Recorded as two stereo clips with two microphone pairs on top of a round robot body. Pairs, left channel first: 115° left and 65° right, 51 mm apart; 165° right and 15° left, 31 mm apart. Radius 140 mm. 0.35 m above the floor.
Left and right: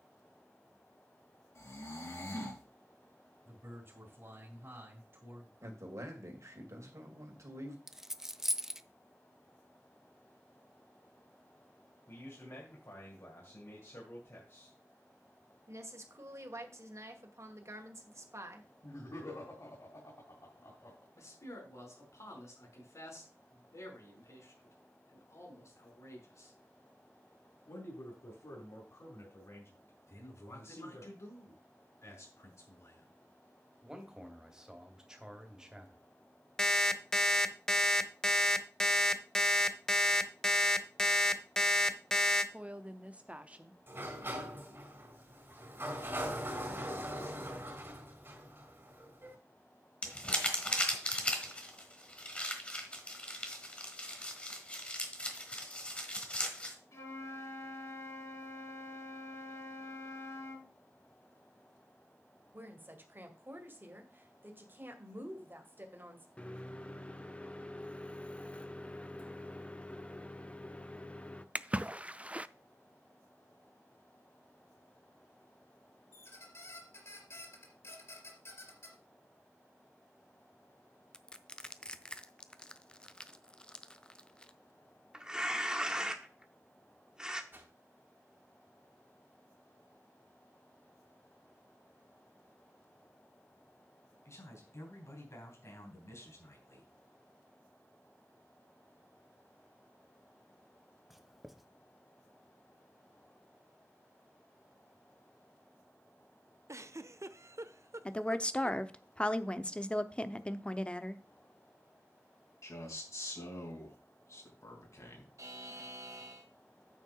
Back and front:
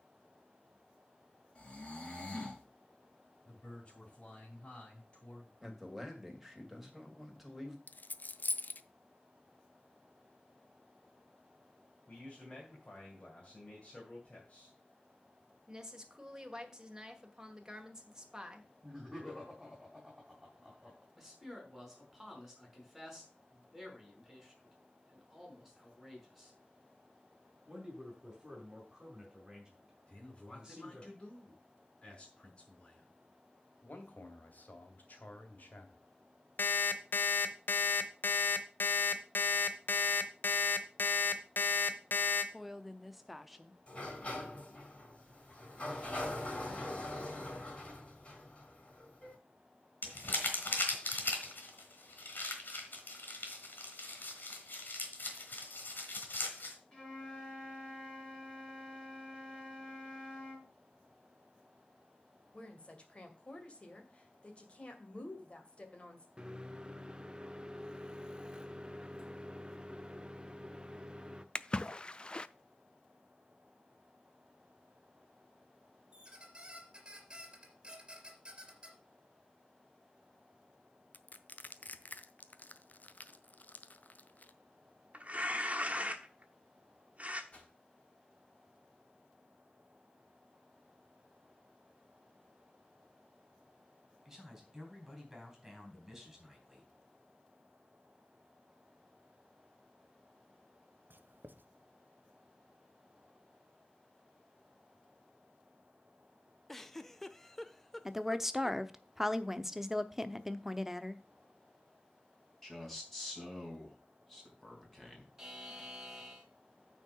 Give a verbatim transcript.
The birds were flying high toward... At the landing, she does not want to leave. We used a magnifying glass and made several tests. Nessus coolly wiped his knife upon the garments of the spy. The spirit was, upon this, I confess, very impatient and almost outrageous. Wendy would have preferred a more permanent arrangement. Then what might you do? Asked Prince Milan. One corner I saw was charred and shattered. Foiled in this fashion. We're in such cramped quarters here that you can't move without stepping on. Besides, everybody bows down to Missus Knightley. At the word starved, Polly winced as though a pin had been pointed at her. Just so, said Barbicane.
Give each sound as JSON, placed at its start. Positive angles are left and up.
{"t": 1.6, "sound": "snoring", "azimuth_deg": 140, "distance_m": 3.0}
{"t": 3.5, "sound": "a man speaking", "azimuth_deg": -115, "distance_m": 4.0}
{"t": 5.6, "sound": "a man speaking", "azimuth_deg": -70, "distance_m": 3.0}
{"t": 7.9, "sound": "a dropped coin", "azimuth_deg": -150, "distance_m": 0.7}
{"t": 12.1, "sound": "a man speaking", "azimuth_deg": 140, "distance_m": 3.0}
{"t": 15.7, "sound": "a woman speaking", "azimuth_deg": -50, "distance_m": 2.0}
{"t": 18.8, "sound": "laughter", "azimuth_deg": 95, "distance_m": 3.5}
{"t": 21.2, "sound": "a man speaking", "azimuth_deg": 100, "distance_m": 5.0}
{"t": 27.6, "sound": "a man speaking", "azimuth_deg": 100, "distance_m": 4.0}
{"t": 30.1, "sound": "a man speaking", "azimuth_deg": 135, "distance_m": 4.5}
{"t": 33.8, "sound": "a man speaking", "azimuth_deg": -145, "distance_m": 2.5}
{"t": 36.6, "sound": "an alarm clock", "azimuth_deg": -170, "distance_m": 0.9}
{"t": 42.5, "sound": "a woman speaking", "azimuth_deg": -45, "distance_m": 1.0}
{"t": 43.9, "sound": "a sliding door", "azimuth_deg": -110, "distance_m": 4.0}
{"t": 50.0, "sound": "crumpling", "azimuth_deg": 180, "distance_m": 2.5}
{"t": 56.9, "sound": "a flute", "azimuth_deg": 125, "distance_m": 5.5}
{"t": 62.5, "sound": "a woman speaking", "azimuth_deg": -115, "distance_m": 2.0}
{"t": 66.4, "sound": "a microwave", "azimuth_deg": 60, "distance_m": 1.0}
{"t": 71.5, "sound": "a splash", "azimuth_deg": -120, "distance_m": 0.7}
{"t": 76.1, "sound": "a squeak", "azimuth_deg": 80, "distance_m": 2.5}
{"t": 81.1, "sound": "crushing", "azimuth_deg": 180, "distance_m": 0.9}
{"t": 85.1, "sound": "tearing paper", "azimuth_deg": 10, "distance_m": 1.7}
{"t": 87.5, "sound": "a whoosh", "azimuth_deg": -115, "distance_m": 3.5}
{"t": 94.2, "sound": "a man speaking", "azimuth_deg": 95, "distance_m": 5.0}
{"t": 101.1, "sound": "writing", "azimuth_deg": 20, "distance_m": 0.6}
{"t": 106.7, "sound": "a giggle", "azimuth_deg": -80, "distance_m": 0.8}
{"t": 108.0, "sound": "a woman speaking", "azimuth_deg": 75, "distance_m": 1.0}
{"t": 112.6, "sound": "a man speaking", "azimuth_deg": 115, "distance_m": 4.0}
{"t": 115.4, "sound": "a buzzer", "azimuth_deg": -60, "distance_m": 1.9}